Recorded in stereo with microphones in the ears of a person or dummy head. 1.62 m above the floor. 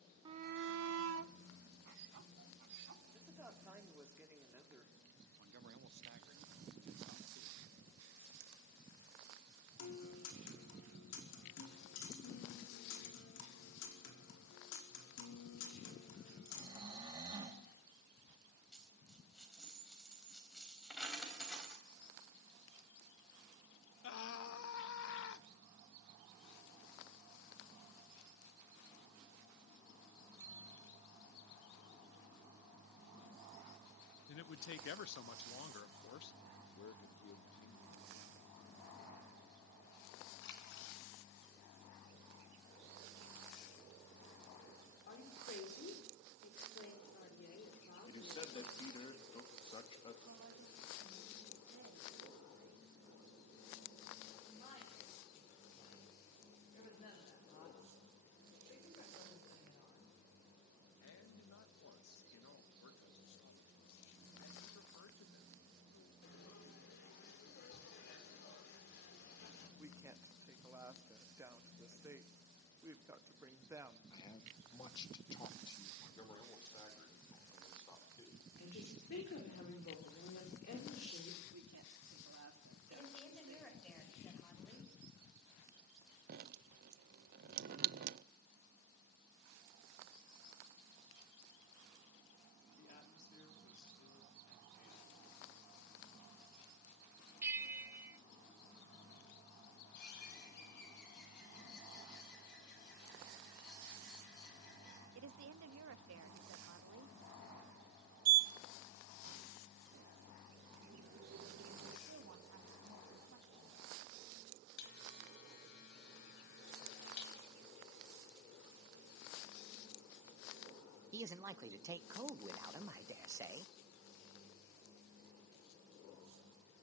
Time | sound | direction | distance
0.2 | a shout | 25° right (ahead or behind) | 0.5 m
3.1 | a woman speaking | 10° right (ahead or behind) | 3.5 m
5.4 | a man speaking | 60° right (ahead or behind) | 0.9 m
8.4 | a finger snap | 80° right | 2 m
9.8 | a guitar | 85° left | 5 m
16.5 | snoring | 25° right (ahead or behind) | 3 m
18.7 | a dropped coin | centre (ahead or behind) | 3.5 m
24.0 | a scream | 75° left (ahead or behind) | 1.0 m
30.4 | a bicycle bell | 70° right (ahead or behind) | 2.5 m
34.3 | a man speaking | 65° left (ahead or behind) | 0.6 m
36.7 | a man speaking | 65° left (ahead or behind) | 0.8 m
40.4 | a splash | 60° left (ahead or behind) | 3 m
45.1 | a woman speaking | 55° left (ahead or behind) | 5.5 m
48.0 | a man speaking | 30° left (ahead or behind) | 2.0 m
50.2 | a woman speaking | 65° right (ahead or behind) | 4 m
54.5 | a woman speaking | 45° left (ahead or behind) | 8 m
61.0 | a man speaking | 80° left | 2 m
66.2 | frying | 60° left (ahead or behind) | 5 m
69.8 | a woman speaking | 15° right (ahead or behind) | 1.2 m
74.1 | a man speaking | 25° left (ahead or behind) | 1.4 m
76.0 | a man speaking | 25° left (ahead or behind) | 5.5 m
78.6 | a woman speaking | 55° left (ahead or behind) | 4 m
81.5 | a woman speaking | 85° right | 4 m
82.9 | a woman speaking | 5° left (ahead or behind) | 7.5 m
86.3 | dripping | 55° right (ahead or behind) | 0.6 m
92.8 | a man speaking | 50° left (ahead or behind) | 4.5 m
97.4 | a bell | 15° right (ahead or behind) | 0.6 m
100.0 | a bird | 60° left (ahead or behind) | 8.5 m
105.2 | a woman speaking | 75° right (ahead or behind) | 0.7 m
108.2 | a sliding door | 45° right (ahead or behind) | 0.6 m
112.1 | a woman speaking | 70° right (ahead or behind) | 1.5 m
114.8 | a buzzer | 55° left (ahead or behind) | 3.5 m
121.1 | a man speaking | 20° right (ahead or behind) | 0.6 m